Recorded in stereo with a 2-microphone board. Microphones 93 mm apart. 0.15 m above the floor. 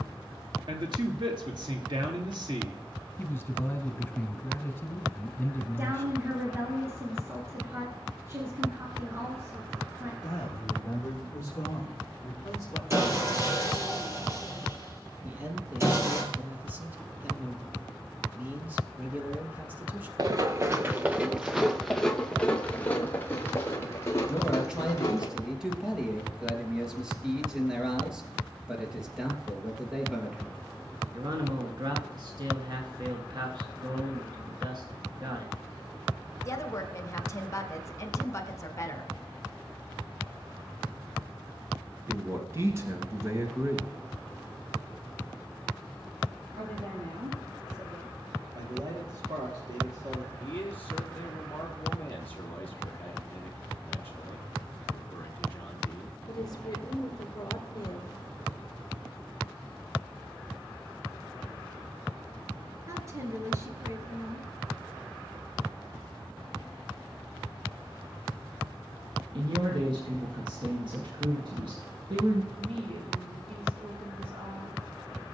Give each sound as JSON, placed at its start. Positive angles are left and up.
{"t": 0.7, "sound": "a man speaking", "side_deg": -55, "distance_m": 2.0}
{"t": 3.2, "sound": "a man speaking", "side_deg": 25, "distance_m": 1.2}
{"t": 5.8, "sound": "a woman speaking", "side_deg": -25, "distance_m": 1.9}
{"t": 10.2, "sound": "a man speaking", "side_deg": 30, "distance_m": 3.5}
{"t": 12.9, "sound": "sawing", "side_deg": -30, "distance_m": 3.0}
{"t": 15.2, "sound": "a man speaking", "side_deg": -20, "distance_m": 1.3}
{"t": 20.2, "sound": "running footsteps", "side_deg": -40, "distance_m": 1.1}
{"t": 24.3, "sound": "a man speaking", "side_deg": -10, "distance_m": 3.0}
{"t": 31.1, "sound": "a man speaking", "side_deg": -50, "distance_m": 2.0}
{"t": 36.5, "sound": "a woman speaking", "side_deg": 30, "distance_m": 1.2}
{"t": 42.1, "sound": "a man speaking", "side_deg": -30, "distance_m": 2.5}
{"t": 46.6, "sound": "a woman speaking", "side_deg": -55, "distance_m": 6.0}
{"t": 48.5, "sound": "a man speaking", "side_deg": -50, "distance_m": 4.5}
{"t": 50.4, "sound": "a man speaking", "side_deg": 25, "distance_m": 4.0}
{"t": 56.3, "sound": "a woman speaking", "side_deg": 45, "distance_m": 1.8}
{"t": 62.9, "sound": "a woman speaking", "side_deg": -35, "distance_m": 2.0}
{"t": 69.3, "sound": "a man speaking", "side_deg": -55, "distance_m": 2.0}
{"t": 72.5, "sound": "a woman speaking", "side_deg": -80, "distance_m": 7.0}